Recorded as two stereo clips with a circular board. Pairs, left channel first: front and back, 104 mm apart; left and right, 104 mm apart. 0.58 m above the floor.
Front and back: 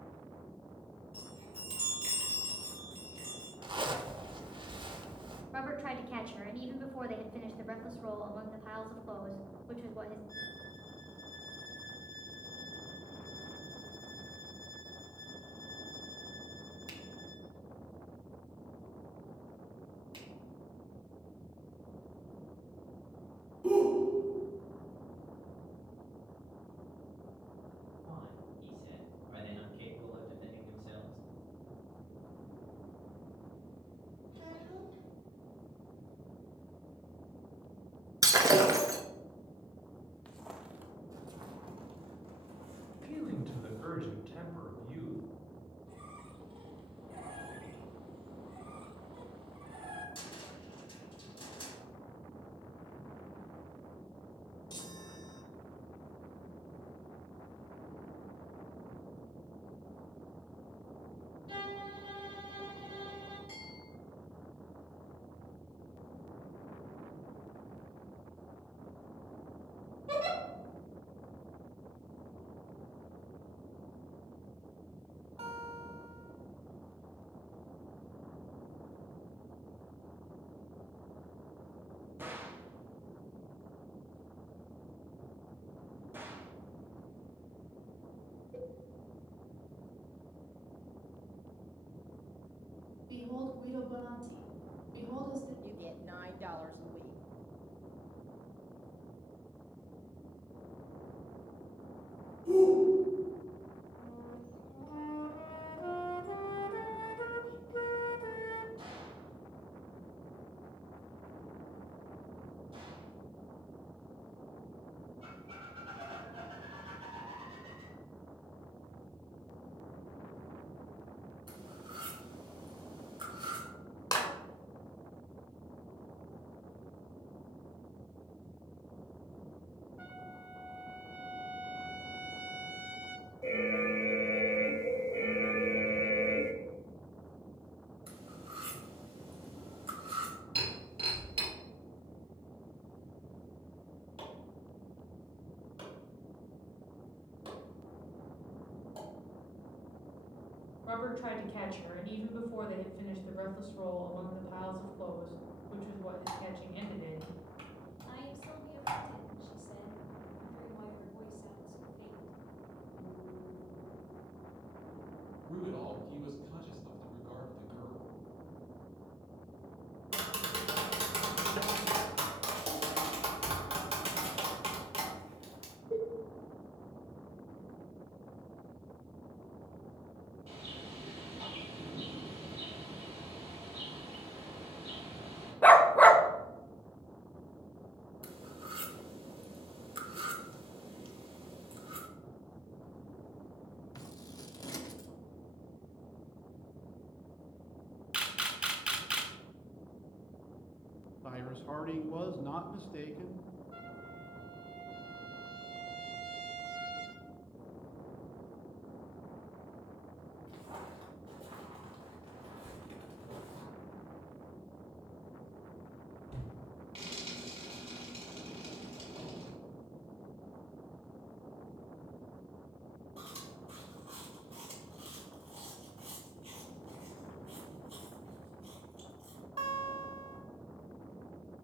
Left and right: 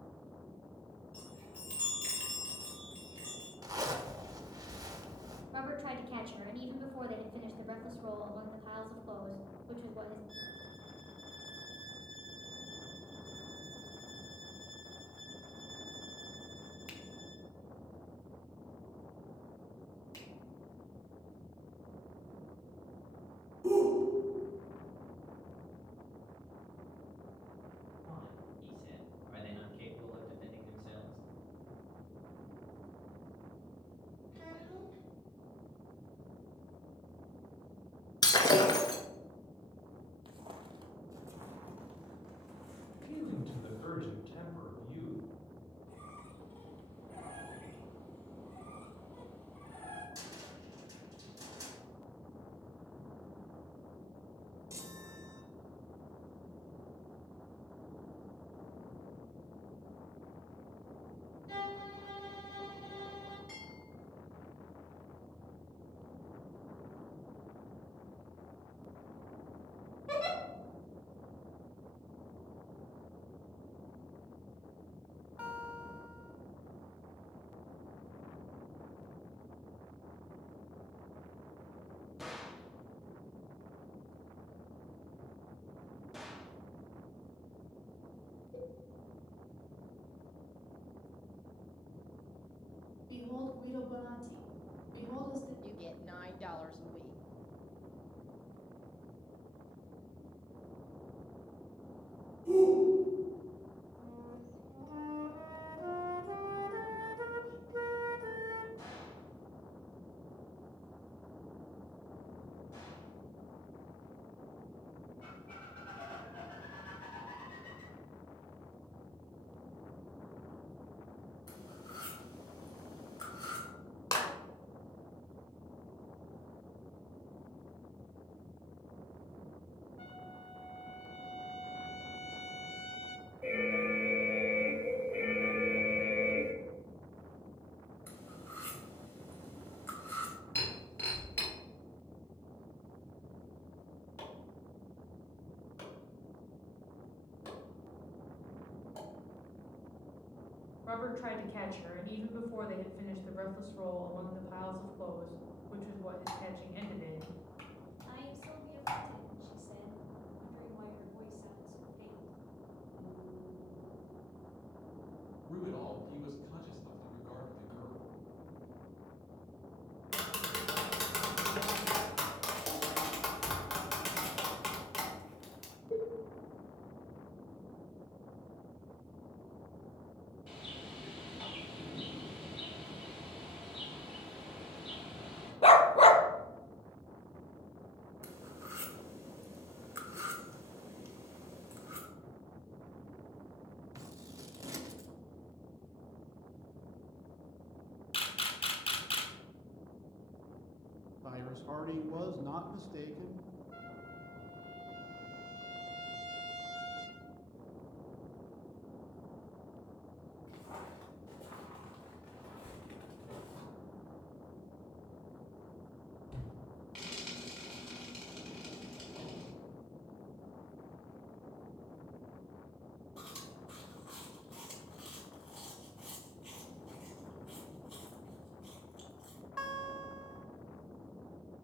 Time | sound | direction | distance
1.1 | a chime | 170° left | 3 m
3.6 | a zipper | 145° right | 0.8 m
5.5 | a woman speaking | 105° right | 1.2 m
10.3 | a violin | straight ahead | 1.4 m
16.9 | a finger snap | 165° right | 1.0 m
20.1 | a finger snap | 145° left | 3 m
23.6 | a shout | 115° right | 0.6 m
28.0 | a man speaking | 175° left | 3.5 m
34.3 | a child speaking | 170° left | 1.6 m
38.2 | breaking glass | 130° left | 0.8 m
40.2 | footsteps | 75° right | 0.9 m
42.9 | a man speaking | 105° left | 1.5 m
45.9 | a squeak | 160° left | 1.2 m
50.1 | a cupboard door | 35° right | 1.5 m
54.7 | a chime | 35° right | 0.7 m
61.5 | a violin | 145° left | 3 m
63.5 | a bell | 5° left | 2 m
70.1 | a giggle | 175° left | 3 m
75.4 | a guitar | 165° right | 1.0 m
82.2 | a gunshot | 175° right | 0.8 m
88.5 | a cowbell | 90° left | 0.6 m
93.1 | a woman speaking | 140° left | 2.5 m
95.6 | a woman speaking | 155° left | 0.6 m
102.5 | a shout | 170° right | 3 m
104.0 | a flute | 40° right | 0.8 m
108.8 | a gunshot | 155° left | 3.5 m
115.2 | a squeak | 165° left | 3 m
121.5 | cutlery clinking | 140° left | 3 m
124.1 | a clap | 40° left | 1.5 m
130.0 | a trumpet | 105° left | 0.7 m
133.4 | an alarm | 25° right | 1.1 m
138.1 | cutlery clinking | 160° left | 2.0 m
140.6 | breaking glass | 160° left | 3 m
144.2 | chopping | 155° left | 3.5 m
150.9 | a woman speaking | 25° left | 1.7 m
156.3 | typing on a keyboard | 150° left | 3.5 m
158.1 | a woman speaking | 30° right | 2 m
163.0 | a guitar | 155° left | 3.5 m
165.5 | a man speaking | 150° left | 3.5 m
170.1 | tapping | straight behind | 1.5 m
175.9 | a cowbell | 140° left | 2 m
180.5 | a bird | straight behind | 3.5 m
185.6 | a dog barking | 75° left | 0.6 m
188.2 | cutlery clinking | 155° right | 1.1 m
193.9 | scissors | 40° right | 0.7 m
198.1 | a camera shutter | 100° left | 0.9 m
201.2 | a man speaking | 70° right | 0.7 m
203.7 | a trumpet | 145° left | 1.4 m
210.5 | footsteps | 150° left | 3 m
212.6 | a thud | 175° right | 3.5 m
216.9 | frying | straight behind | 3.5 m
223.2 | chewing | 175° right | 3.5 m
229.6 | a guitar | 170° right | 1.6 m